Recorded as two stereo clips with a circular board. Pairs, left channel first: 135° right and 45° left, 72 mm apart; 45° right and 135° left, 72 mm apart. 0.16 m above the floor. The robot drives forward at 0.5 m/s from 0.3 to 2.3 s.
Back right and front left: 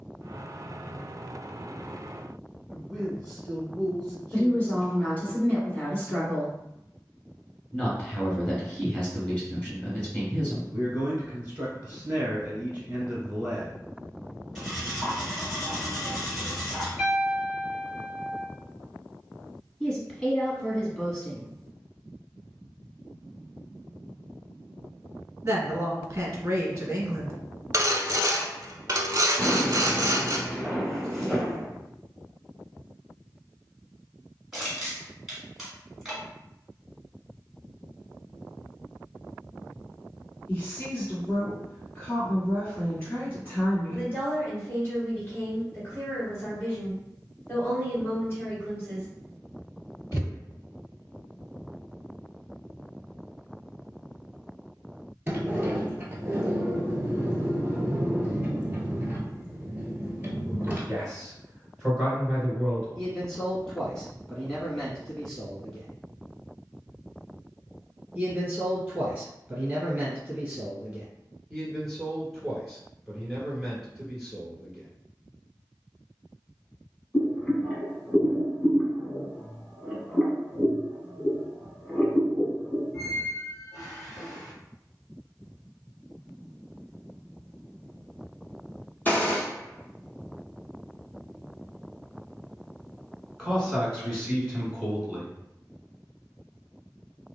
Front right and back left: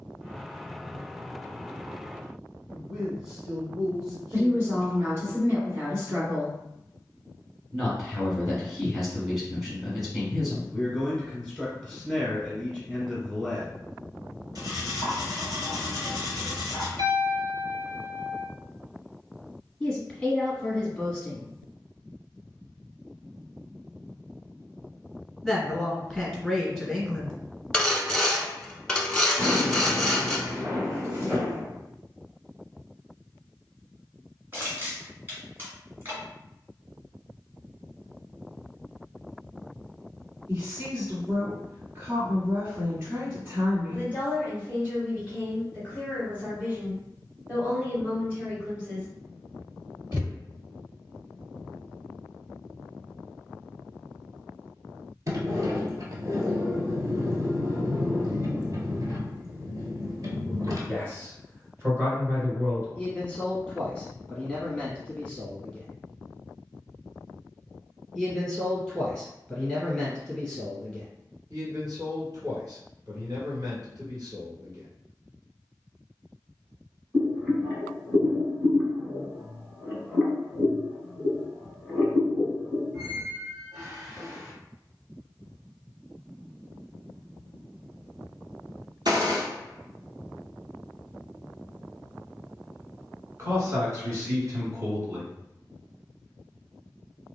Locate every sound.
2.7 s a man speaking: 155° right, 1.5 m
4.3 s a woman speaking: 165° left, 1.7 m
7.7 s a man speaking: 145° right, 1.5 m
10.7 s a man speaking: 20° left, 1.0 m
14.6 s cutlery clinking: 135° left, 1.8 m
17.0 s a piano: 125° left, 1.3 m
19.8 s a woman speaking: 95° right, 1.1 m
25.4 s a woman speaking: 45° left, 1.1 m
27.7 s sawing: 30° left, 0.6 m
29.4 s an explosion: 145° left, 1.5 m
34.5 s crushing: 130° left, 1.4 m
40.5 s a woman speaking: 170° left, 1.4 m
43.9 s a woman speaking: 165° right, 1.5 m
50.1 s a thud: 175° right, 1.5 m
55.3 s a sliding door: 105° left, 0.8 m
60.9 s a man speaking: 145° left, 2.0 m
63.0 s a man speaking: 75° right, 1.0 m
68.2 s a man speaking: 40° left, 1.5 m
71.5 s a man speaking: 130° left, 1.9 m
77.1 s boiling: 175° left, 1.4 m
82.9 s a squeak: 165° right, 1.2 m
89.0 s a gunshot: 160° left, 1.2 m
93.4 s a man speaking: 135° left, 1.5 m